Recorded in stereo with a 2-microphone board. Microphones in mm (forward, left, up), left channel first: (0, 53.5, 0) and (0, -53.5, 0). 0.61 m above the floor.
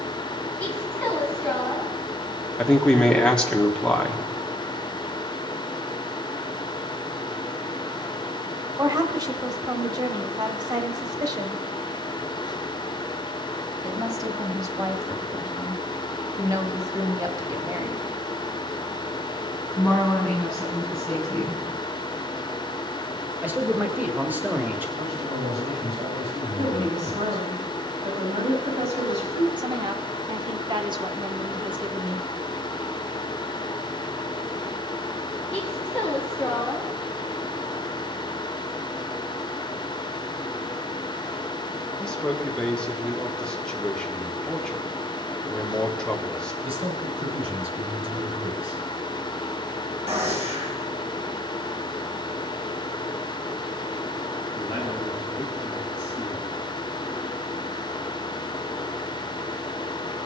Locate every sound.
0.6 s a woman speaking: 10° left (ahead or behind), 4.5 m
2.6 s a man speaking: 5° left (ahead or behind), 1.4 m
8.8 s a woman speaking: 35° right (ahead or behind), 1.3 m
13.8 s a woman speaking: 30° right (ahead or behind), 1.5 m
19.7 s a woman speaking: centre (ahead or behind), 6 m
23.4 s a man speaking: 15° right (ahead or behind), 1.4 m
25.0 s a man speaking: 75° right (ahead or behind), 3 m
26.6 s a woman speaking: 70° right (ahead or behind), 4 m
29.6 s a woman speaking: 40° right (ahead or behind), 1.2 m
35.5 s a woman speaking: 10° left (ahead or behind), 1.4 m
42.0 s a man speaking: 5° left (ahead or behind), 1.2 m
46.6 s a man speaking: 60° right (ahead or behind), 2.5 m
50.1 s a gunshot: 65° right (ahead or behind), 3 m
54.5 s a man speaking: 50° right (ahead or behind), 7 m